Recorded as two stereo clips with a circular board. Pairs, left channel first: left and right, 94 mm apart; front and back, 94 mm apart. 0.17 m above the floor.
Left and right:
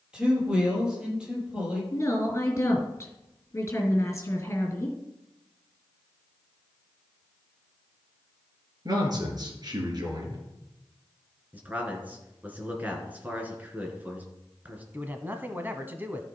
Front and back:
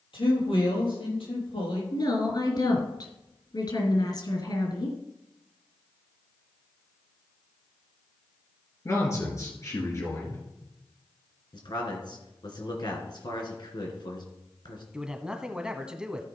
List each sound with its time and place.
0.1 s a man speaking: 10° right, 5.5 m
1.9 s a woman speaking: 35° left, 3 m
8.8 s a man speaking: 55° right, 3.5 m
11.5 s a man speaking: 20° right, 2.5 m
14.9 s a man speaking: 115° right, 1.0 m